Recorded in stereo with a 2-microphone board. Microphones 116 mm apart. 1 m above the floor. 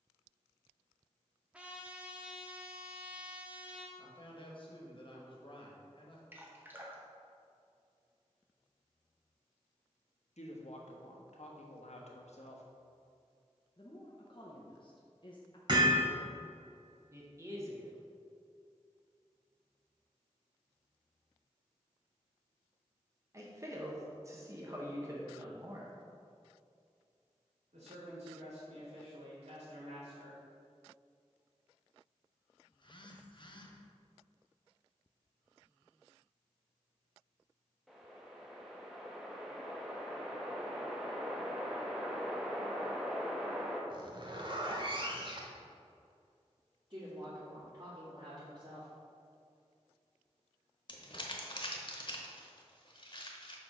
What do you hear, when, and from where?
1.5 s a trumpet: 10° right (ahead or behind), 0.9 m
4.0 s a man speaking: 45° left (ahead or behind), 1.4 m
6.3 s dripping: 20° right (ahead or behind), 1.0 m
10.4 s a woman speaking: 75° left (ahead or behind), 1.1 m
13.8 s a woman speaking: 45° left (ahead or behind), 0.9 m
15.7 s hammering: 40° right (ahead or behind), 2 m
17.1 s a man speaking: 25° right (ahead or behind), 1.3 m
23.3 s a man speaking: 25° right (ahead or behind), 1.0 m
27.7 s a man speaking: 75° right (ahead or behind), 2 m
32.7 s a phone buzzing: 45° left (ahead or behind), 0.6 m
37.9 s a whoosh: centre (ahead or behind), 1.2 m
43.9 s a zipper: 45° right (ahead or behind), 0.9 m
46.9 s a woman speaking: 35° right (ahead or behind), 2 m
50.9 s crumpling: 45° left (ahead or behind), 0.9 m